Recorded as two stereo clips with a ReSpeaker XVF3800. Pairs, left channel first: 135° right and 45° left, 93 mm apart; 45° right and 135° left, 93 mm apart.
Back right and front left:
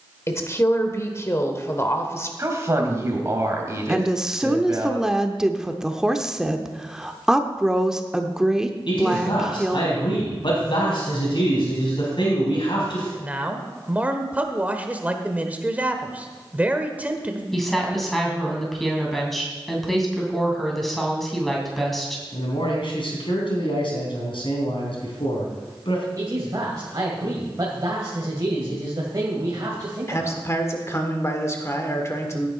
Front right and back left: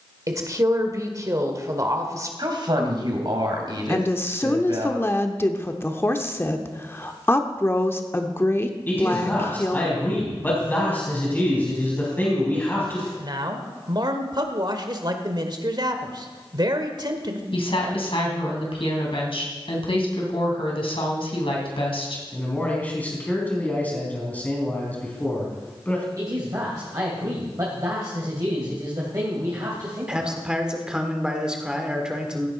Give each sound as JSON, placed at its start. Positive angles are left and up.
{"t": 0.3, "sound": "a woman speaking", "azimuth_deg": 175, "distance_m": 1.6}
{"t": 2.4, "sound": "a woman speaking", "azimuth_deg": 100, "distance_m": 2.5}
{"t": 3.9, "sound": "a woman speaking", "azimuth_deg": -30, "distance_m": 0.9}
{"t": 8.9, "sound": "a man speaking", "azimuth_deg": -115, "distance_m": 4.0}
{"t": 13.2, "sound": "a man speaking", "azimuth_deg": 115, "distance_m": 1.3}
{"t": 17.5, "sound": "a woman speaking", "azimuth_deg": -45, "distance_m": 3.5}
{"t": 22.3, "sound": "a man speaking", "azimuth_deg": -120, "distance_m": 4.0}
{"t": 26.2, "sound": "a man speaking", "azimuth_deg": 90, "distance_m": 2.5}
{"t": 30.1, "sound": "a man speaking", "azimuth_deg": -150, "distance_m": 1.6}